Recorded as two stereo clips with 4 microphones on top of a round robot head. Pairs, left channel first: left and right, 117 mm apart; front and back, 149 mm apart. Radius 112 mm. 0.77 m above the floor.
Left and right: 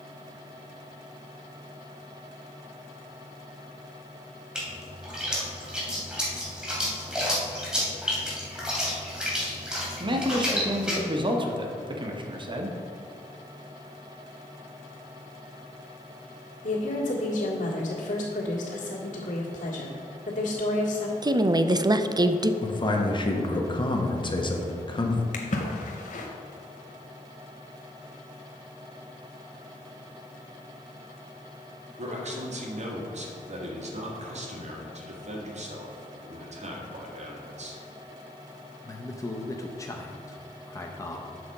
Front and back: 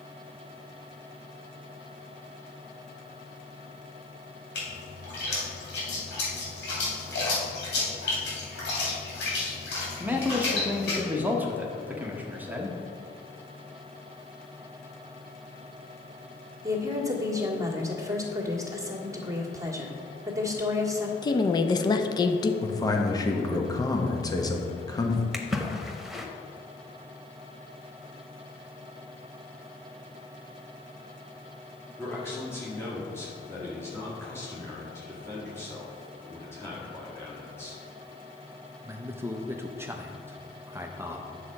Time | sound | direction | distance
4.5 | a splash | 5° right | 3 m
10.0 | a man speaking | 105° right | 1.0 m
16.6 | a woman speaking | 110° left | 1.7 m
21.2 | a woman speaking | 50° right | 0.6 m
22.6 | a man speaking | 60° left | 1.2 m
25.3 | a splash | 95° left | 0.8 m
32.0 | a man speaking | 75° right | 1.9 m
38.9 | a man speaking | 120° left | 0.6 m